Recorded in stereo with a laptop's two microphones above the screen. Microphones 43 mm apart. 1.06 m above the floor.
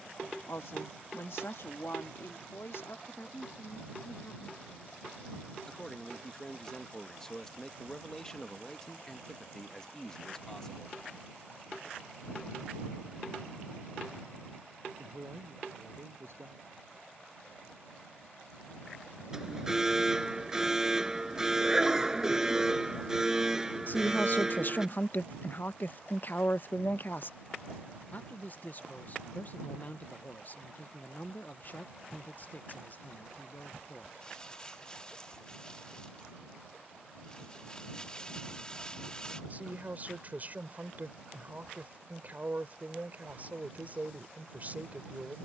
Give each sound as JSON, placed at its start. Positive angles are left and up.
{"t": 0.5, "sound": "a woman speaking", "side_deg": 70}
{"t": 3.1, "sound": "a woman speaking", "side_deg": 50}
{"t": 5.7, "sound": "a man speaking", "side_deg": 15}
{"t": 15.0, "sound": "a man speaking", "side_deg": -75}
{"t": 19.3, "sound": "an alarm", "side_deg": -10}
{"t": 23.9, "sound": "a woman speaking", "side_deg": 45}
{"t": 28.1, "sound": "a man speaking", "side_deg": 45}
{"t": 34.2, "sound": "crumpling", "side_deg": 20}
{"t": 39.5, "sound": "a woman speaking", "side_deg": -40}